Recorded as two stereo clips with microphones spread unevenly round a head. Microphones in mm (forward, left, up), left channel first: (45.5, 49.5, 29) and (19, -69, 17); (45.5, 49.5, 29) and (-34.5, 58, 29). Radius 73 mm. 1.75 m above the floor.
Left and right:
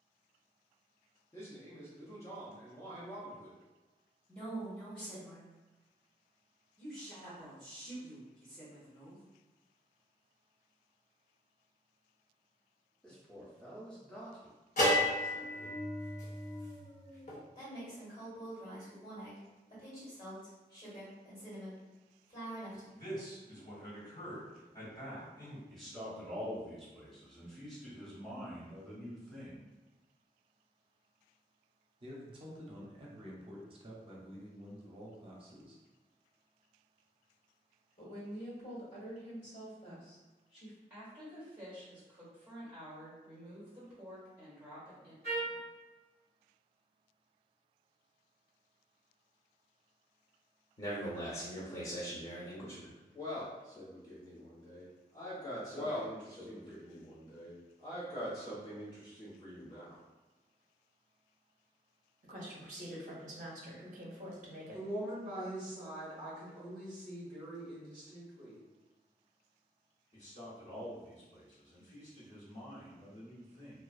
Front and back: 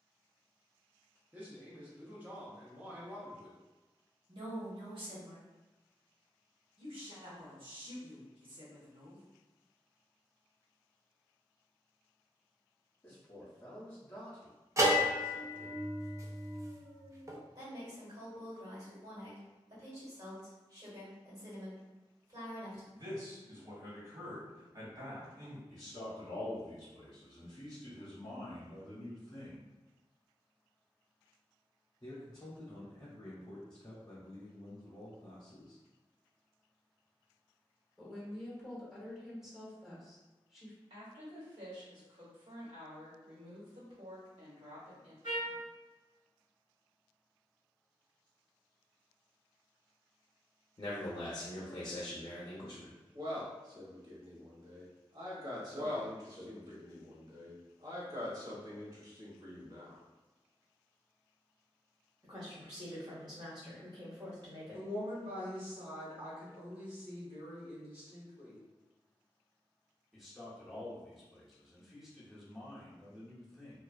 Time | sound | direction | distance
1.3 | a man speaking | 120° left | 0.6 m
4.3 | a woman speaking | 160° left | 1.0 m
6.8 | a woman speaking | 165° left | 0.9 m
13.0 | a man speaking | 15° left | 0.6 m
14.8 | a bell | 120° left | 0.5 m
17.6 | a woman speaking | 140° left | 1.7 m
23.0 | a man speaking | 135° left | 1.8 m
25.7 | a man speaking | 10° right | 0.8 m
32.0 | a man speaking | 65° right | 0.6 m
38.0 | a woman speaking | 90° left | 1.3 m
40.9 | a woman speaking | 175° left | 1.3 m
45.2 | a trumpet | 145° right | 0.9 m
50.8 | a man speaking | 35° left | 0.5 m
53.1 | a man speaking | 140° left | 1.1 m
55.7 | a man speaking | 135° left | 1.2 m
62.2 | a woman speaking | 135° right | 0.6 m
64.7 | a woman speaking | 165° right | 1.1 m
70.1 | a man speaking | 85° left | 1.0 m